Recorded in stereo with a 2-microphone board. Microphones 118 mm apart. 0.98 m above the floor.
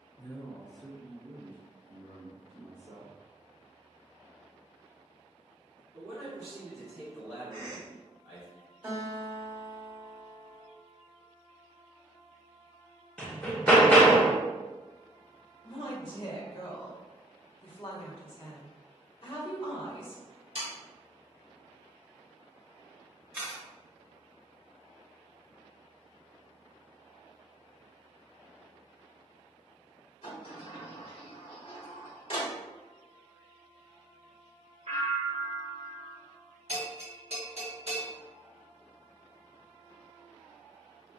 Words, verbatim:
No, I certainly wouldn't. I murmured to myself. But when I proceeded to take the ladder, I... My dear girl, he flung out his hand. Have you eyes?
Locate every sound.
0.2 s a man speaking: 30° left (ahead or behind), 0.9 m; by 3.1 s 50° right (ahead or behind), 2.5 m
5.9 s a man speaking: 40° right (ahead or behind), 1.7 m
7.5 s a cough: 35° right (ahead or behind), 1.0 m
8.8 s a guitar: 25° right (ahead or behind), 1.7 m
13.2 s hammering: 10° left (ahead or behind), 0.8 m
15.6 s a woman speaking: 45° left (ahead or behind), 1.1 m
20.6 s sawing: 55° right (ahead or behind), 1.9 m
23.4 s a camera shutter: 20° right (ahead or behind), 1.4 m
30.2 s a sliding door: 50° left (ahead or behind), 1.0 m
34.9 s a bell: 75° right (ahead or behind), 0.7 m
36.7 s a bell: 65° right (ahead or behind), 1.3 m